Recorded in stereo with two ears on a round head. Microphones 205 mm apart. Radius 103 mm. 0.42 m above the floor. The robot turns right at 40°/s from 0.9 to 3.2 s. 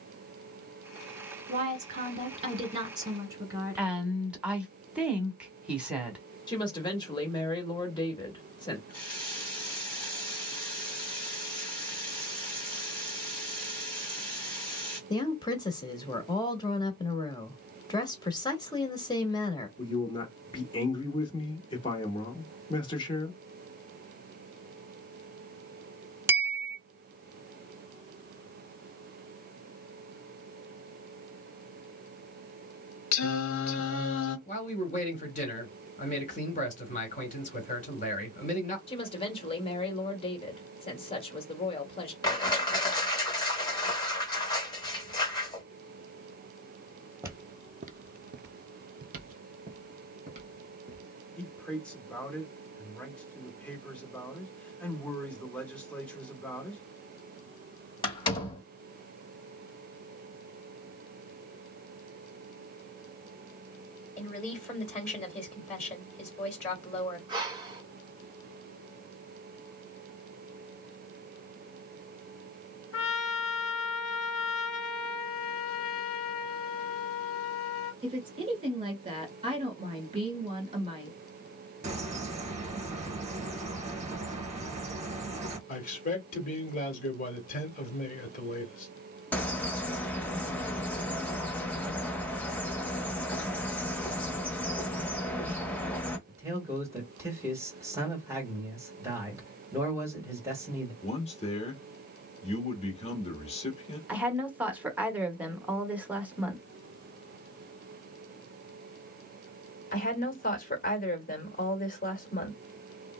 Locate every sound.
1.5 s a woman speaking: 100° right, 1.5 m; by 3.9 s 30° right, 1.5 m
3.8 s a woman speaking: 5° right (ahead or behind), 1.0 m
6.5 s a woman speaking: 20° left (ahead or behind), 1.3 m
8.9 s a running tap: 5° left (ahead or behind), 1.6 m
15.1 s a woman speaking: 20° left (ahead or behind), 1.0 m
19.8 s a man speaking: 25° left (ahead or behind), 0.8 m
26.3 s a bell: 10° right (ahead or behind), 0.9 m
33.1 s singing: 65° left (ahead or behind), 1.0 m
34.5 s a man speaking: 35° left (ahead or behind), 1.6 m
38.9 s a woman speaking: 25° left (ahead or behind), 1.3 m
42.2 s crushing: 20° left (ahead or behind), 1.5 m
47.2 s footsteps: 10° right (ahead or behind), 0.7 m; by 51.1 s 30° right (ahead or behind), 1.8 m
51.4 s a man speaking: 5° left (ahead or behind), 1.8 m
58.0 s a door slam: 25° left (ahead or behind), 1.6 m
64.2 s a woman speaking: 10° left (ahead or behind), 2 m
67.3 s breathing: 20° right (ahead or behind), 1.7 m
72.9 s a trumpet: 65° left (ahead or behind), 0.6 m
78.0 s a woman speaking: 25° right (ahead or behind), 1.8 m
81.8 s a bird: 30° right (ahead or behind), 1.0 m
85.7 s a man speaking: 40° left (ahead or behind), 1.1 m
89.3 s a bird: 5° left (ahead or behind), 0.9 m
96.3 s a man speaking: 15° right (ahead or behind), 1.6 m
101.0 s a man speaking: 30° left (ahead or behind), 1.0 m
104.1 s a woman speaking: 10° right (ahead or behind), 1.1 m
109.9 s a woman speaking: 40° left (ahead or behind), 1.3 m